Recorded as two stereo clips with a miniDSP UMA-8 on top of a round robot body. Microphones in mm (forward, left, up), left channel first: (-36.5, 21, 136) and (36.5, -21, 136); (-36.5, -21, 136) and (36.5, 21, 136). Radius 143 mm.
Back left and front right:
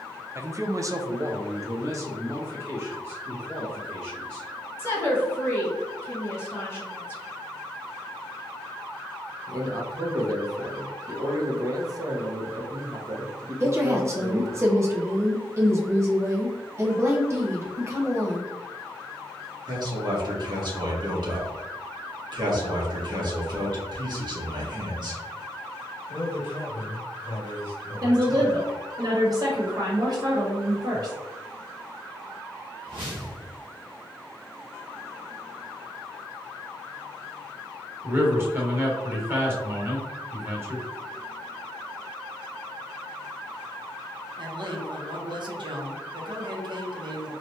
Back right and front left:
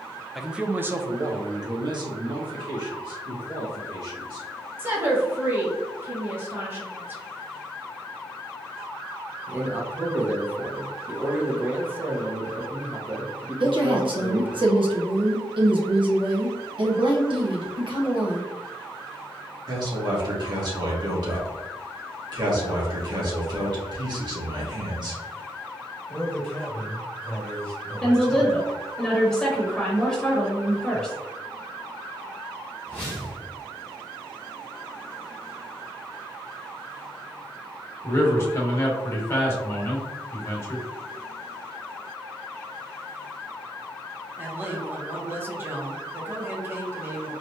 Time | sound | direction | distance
0.3 | a man speaking | 60° right | 0.7 m
4.8 | a woman speaking | 90° left | 1.7 m
9.5 | a man speaking | 30° right | 1.1 m
13.6 | a woman speaking | 25° left | 1.4 m
19.7 | a man speaking | straight ahead | 1.8 m
26.1 | a man speaking | 130° left | 1.6 m
28.0 | a woman speaking | 70° right | 1.2 m
32.9 | a whoosh | 35° right | 0.7 m
38.0 | a man speaking | 90° right | 1.3 m
44.4 | a man speaking | 30° right | 1.1 m